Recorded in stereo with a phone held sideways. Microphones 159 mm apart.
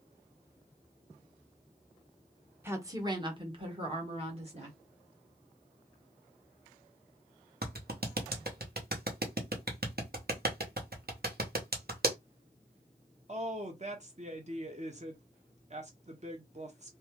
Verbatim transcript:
Patsy ran up and put her arm around his neck. Oh, that's the idea, is it? Asked the big bluff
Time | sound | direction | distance
2.6 | a woman speaking | 15° right (ahead or behind) | 0.8 m
7.6 | a clap | 80° right | 0.8 m
13.3 | a woman speaking | 45° right (ahead or behind) | 0.7 m